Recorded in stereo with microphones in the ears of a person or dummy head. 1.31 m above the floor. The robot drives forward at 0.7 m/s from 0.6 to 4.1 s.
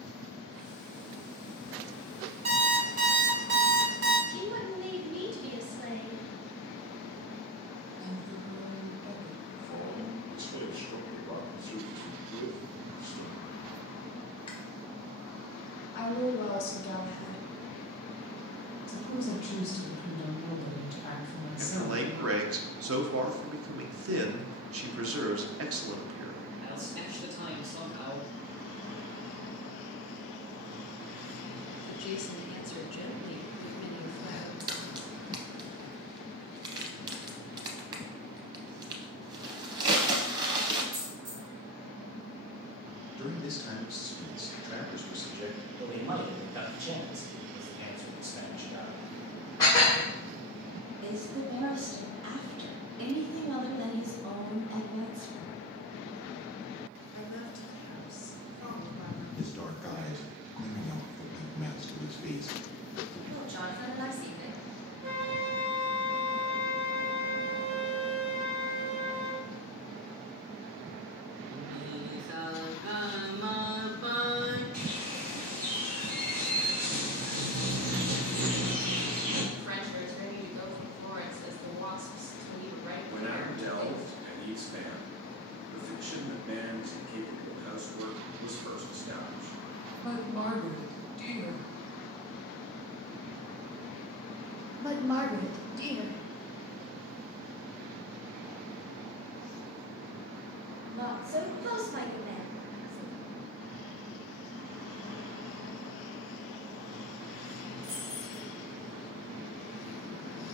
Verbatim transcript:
I really well as a gal head. Suppose I choose to include a mother to act for myself. And her lank rags, so far from becoming thin, she preserves excellent appearance. I'll snatch the time somehow. But Jason answered gently with many a frown. During this time of suspense, the trappers were subjected. Though they might have got a chance, was the answer of the Spanish guard. Is the barrister after anything other than his own advance? I left the house, followed by my... His dark eyes gleaming out the pink mask to his face. Hello, Jonathan, a nice evening. But Margaret, dear. Not so close, my good man.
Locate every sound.
2.5 s an alarm clock: 35° right (ahead or behind), 1.5 m; by 4.2 s 60° right (ahead or behind), 1.0 m
4.3 s a woman speaking: 60° right (ahead or behind), 2.5 m
8.0 s a woman speaking: 15° right (ahead or behind), 1.2 m
9.5 s a man speaking: 25° right (ahead or behind), 2.5 m
14.5 s chewing: 30° left (ahead or behind), 0.7 m
15.9 s a woman speaking: 50° left (ahead or behind), 1.9 m
18.9 s a woman speaking: 25° left (ahead or behind), 1.4 m
21.6 s a man speaking: 70° right (ahead or behind), 0.8 m
26.6 s a man speaking: 50° right (ahead or behind), 2 m
31.9 s a woman speaking: 75° left (ahead or behind), 1.6 m
34.6 s a crack: 25° right (ahead or behind), 0.7 m
40.9 s a dropped coin: 50° right (ahead or behind), 2.0 m
43.2 s a man speaking: 15° right (ahead or behind), 1.2 m
45.8 s a man speaking: 25° right (ahead or behind), 1.7 m
49.6 s dishes clattering: 20° left (ahead or behind), 2 m
51.0 s a woman speaking: 55° right (ahead or behind), 1.5 m
57.1 s a woman speaking: 85° left, 1.6 m
59.4 s a man speaking: 5° left (ahead or behind), 0.9 m
63.3 s a woman speaking: 65° right (ahead or behind), 1.5 m
65.0 s a flute: 55° right (ahead or behind), 1.3 m
71.5 s singing: 70° right (ahead or behind), 1.0 m
74.7 s a bird: 45° right (ahead or behind), 1.5 m
79.5 s a woman speaking: 75° right (ahead or behind), 1.5 m
83.1 s a man speaking: 60° right (ahead or behind), 1.6 m
90.0 s a woman speaking: centre (ahead or behind), 2.0 m
94.8 s a woman speaking: 20° right (ahead or behind), 0.9 m
100.9 s a woman speaking: 50° right (ahead or behind), 1.0 m
107.8 s keys jangling: 60° right (ahead or behind), 1.2 m